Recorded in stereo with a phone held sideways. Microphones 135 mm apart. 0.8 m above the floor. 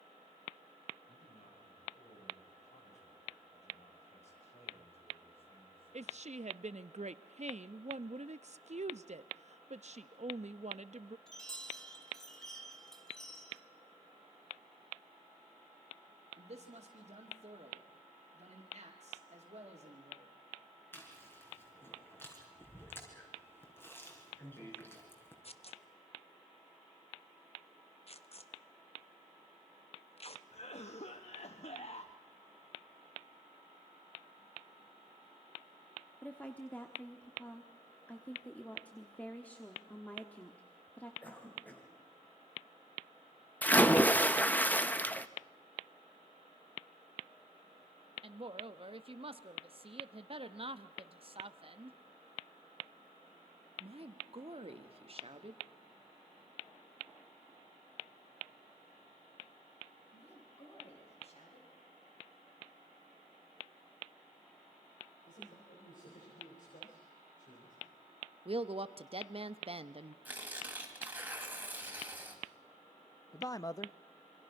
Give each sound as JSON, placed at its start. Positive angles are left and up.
{"t": 1.1, "sound": "a man speaking", "side_deg": 65, "distance_m": 8.5}
{"t": 5.9, "sound": "a woman speaking", "side_deg": -55, "distance_m": 0.6}
{"t": 11.3, "sound": "a chime", "side_deg": 5, "distance_m": 3.0}
{"t": 16.4, "sound": "a man speaking", "side_deg": -50, "distance_m": 2.5}
{"t": 20.9, "sound": "chewing", "side_deg": 15, "distance_m": 4.0}
{"t": 25.4, "sound": "tearing paper", "side_deg": 50, "distance_m": 0.8}
{"t": 30.5, "sound": "a cough", "side_deg": 55, "distance_m": 0.9}
{"t": 36.2, "sound": "a woman speaking", "side_deg": 10, "distance_m": 1.3}
{"t": 41.2, "sound": "a cough", "side_deg": 10, "distance_m": 5.0}
{"t": 43.6, "sound": "a splash", "side_deg": 15, "distance_m": 0.9}
{"t": 48.2, "sound": "a woman speaking", "side_deg": -45, "distance_m": 1.0}
{"t": 53.8, "sound": "a woman speaking", "side_deg": -45, "distance_m": 1.4}
{"t": 60.1, "sound": "a woman speaking", "side_deg": 50, "distance_m": 5.5}
{"t": 65.3, "sound": "a man speaking", "side_deg": 75, "distance_m": 4.5}
{"t": 68.5, "sound": "a woman speaking", "side_deg": -45, "distance_m": 0.7}
{"t": 70.2, "sound": "tearing paper", "side_deg": -15, "distance_m": 3.0}
{"t": 73.3, "sound": "a man speaking", "side_deg": 25, "distance_m": 0.5}